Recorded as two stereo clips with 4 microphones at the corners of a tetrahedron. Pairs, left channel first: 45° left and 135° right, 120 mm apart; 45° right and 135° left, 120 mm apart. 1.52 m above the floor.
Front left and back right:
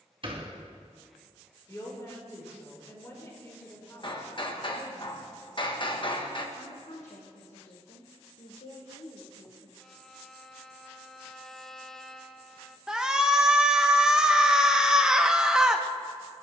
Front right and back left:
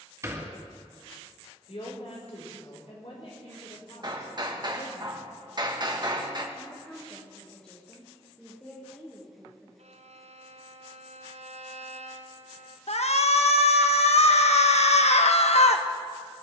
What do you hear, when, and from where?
0.2 s a thud: 165° right, 2.5 m
1.7 s a woman speaking: 20° right, 4.5 m
4.0 s hammering: 85° left, 1.3 m
6.6 s a woman speaking: 35° left, 1.8 m
9.8 s a violin: 130° left, 0.8 m
12.9 s a shout: 50° right, 1.2 m